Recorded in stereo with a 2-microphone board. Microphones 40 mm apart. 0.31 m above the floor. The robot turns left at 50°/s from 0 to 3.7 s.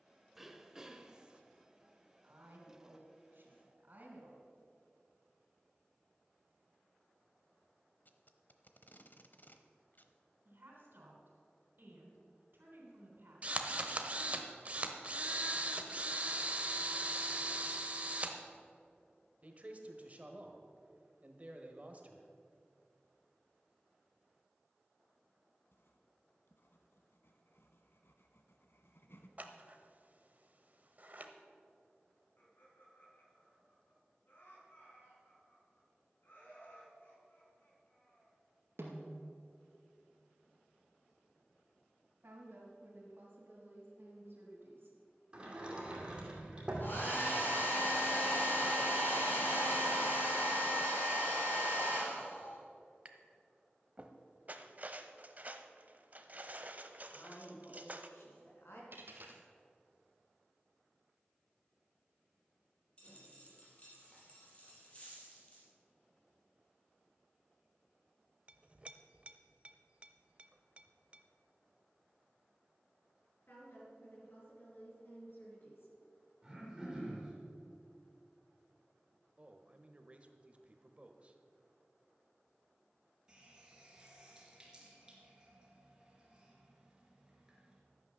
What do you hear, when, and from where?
0.3 s throat clearing: centre (ahead or behind), 0.7 m; by 1.4 s 20° right (ahead or behind), 0.7 m
2.2 s a woman speaking: 55° right, 3 m; by 4.5 s 130° right, 3 m
8.1 s tape being pulled: 50° left (ahead or behind), 0.7 m
10.4 s a woman speaking: 60° right (ahead or behind), 3.5 m
13.4 s a drill: 30° right (ahead or behind), 1.0 m
19.4 s a man speaking: 30° right (ahead or behind), 1.3 m
25.7 s writing: 70° left (ahead or behind), 1.1 m
29.4 s scissors: 40° right (ahead or behind), 0.9 m
32.4 s laughter: 60° left (ahead or behind), 4 m
38.8 s a snare drum: 85° right, 2 m
42.2 s a woman speaking: 65° right (ahead or behind), 2 m
45.3 s a sliding door: 25° right (ahead or behind), 2.5 m
46.8 s a hair dryer: 55° left (ahead or behind), 2.5 m
53.0 s tapping: 30° right (ahead or behind), 0.9 m
54.5 s cutlery clinking: 40° right (ahead or behind), 0.8 m
57.1 s a woman speaking: 70° left (ahead or behind), 3.5 m
58.9 s a dropped coin: 60° right (ahead or behind), 1.5 m
63.0 s a dropped coin: 30° left (ahead or behind), 4.5 m
68.5 s a clink: 30° right (ahead or behind), 0.6 m
73.5 s a woman speaking: 60° left (ahead or behind), 4.5 m
76.4 s throat clearing: 10° right (ahead or behind), 5 m
79.4 s a man speaking: 25° right (ahead or behind), 0.9 m
83.3 s a running tap: 15° right (ahead or behind), 3 m